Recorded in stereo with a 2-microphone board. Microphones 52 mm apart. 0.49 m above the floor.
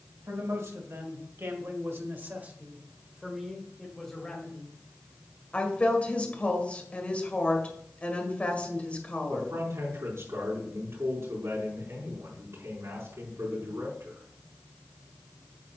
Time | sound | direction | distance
0.3 | a man speaking | 75° right (ahead or behind) | 3 m
5.5 | a woman speaking | 25° left (ahead or behind) | 2.0 m
9.3 | a man speaking | 65° right (ahead or behind) | 4.5 m